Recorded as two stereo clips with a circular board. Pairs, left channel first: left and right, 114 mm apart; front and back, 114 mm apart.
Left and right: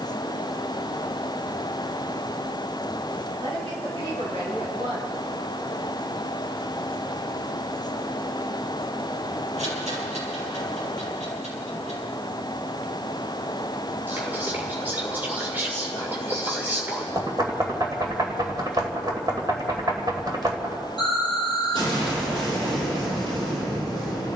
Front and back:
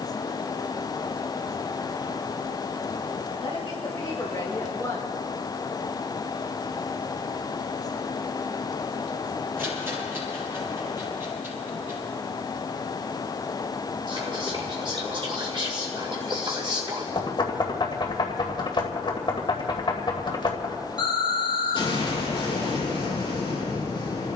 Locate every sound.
3.4 s a woman speaking: 50° right, 6 m; by 5.1 s 70° right, 5 m
9.6 s a rattle: 110° right, 6 m
14.1 s whispering: 160° right, 1.9 m
17.1 s knocking: 40° right, 2 m
21.0 s an explosion: 50° right, 7 m